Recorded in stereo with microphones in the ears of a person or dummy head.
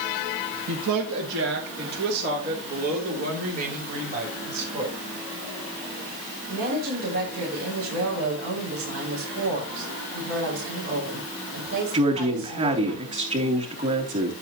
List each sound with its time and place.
0.7 s a woman speaking: 75° right (ahead or behind), 1.6 m; by 5.0 s 40° right (ahead or behind), 6 m
6.5 s a woman speaking: 50° right (ahead or behind), 5 m
11.9 s a woman speaking: 45° right (ahead or behind), 3 m